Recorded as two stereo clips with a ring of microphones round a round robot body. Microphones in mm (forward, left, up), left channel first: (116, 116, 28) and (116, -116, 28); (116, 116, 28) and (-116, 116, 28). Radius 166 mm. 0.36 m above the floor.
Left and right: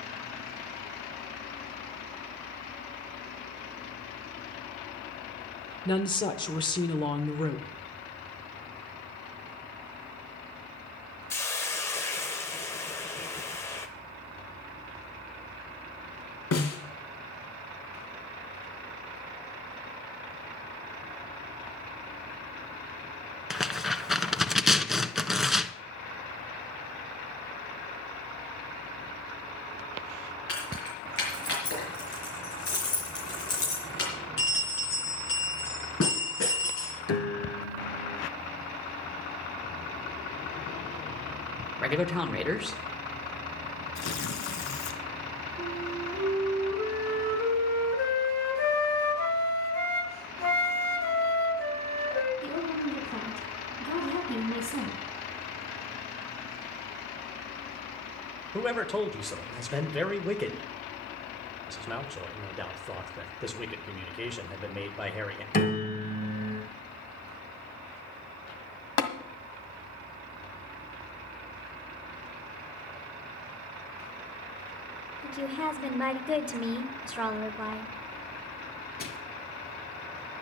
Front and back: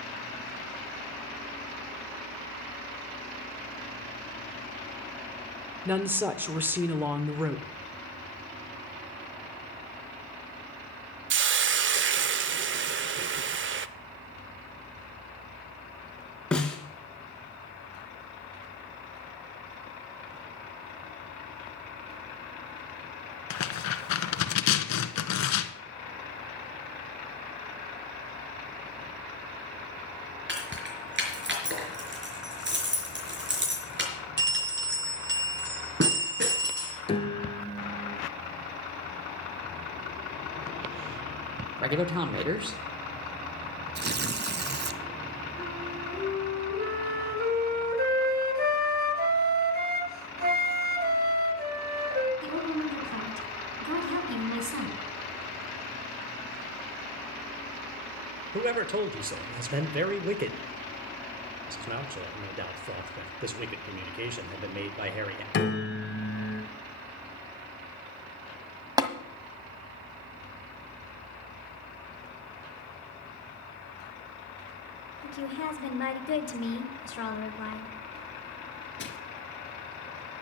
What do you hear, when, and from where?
5.8 s a woman speaking: 110° left, 1.0 m
11.3 s a hiss: 165° left, 0.5 m
16.5 s a snare drum: 85° left, 4.5 m
23.5 s tearing paper: straight ahead, 1.1 m
30.5 s keys jangling: 140° left, 5 m
34.4 s a bell: 140° left, 3 m
37.1 s a piano: 65° left, 1.6 m
41.8 s a man speaking: 175° right, 1.2 m
44.0 s tearing paper: 130° left, 0.7 m
45.6 s a flute: 140° left, 3 m
52.4 s a woman speaking: 160° left, 2.5 m
58.5 s a man speaking: straight behind, 1.0 m
65.5 s a piano: 40° left, 2.5 m
69.0 s tapping: 105° left, 1.6 m
75.2 s a woman speaking: 5° right, 1.3 m
79.0 s crushing: 40° left, 2.5 m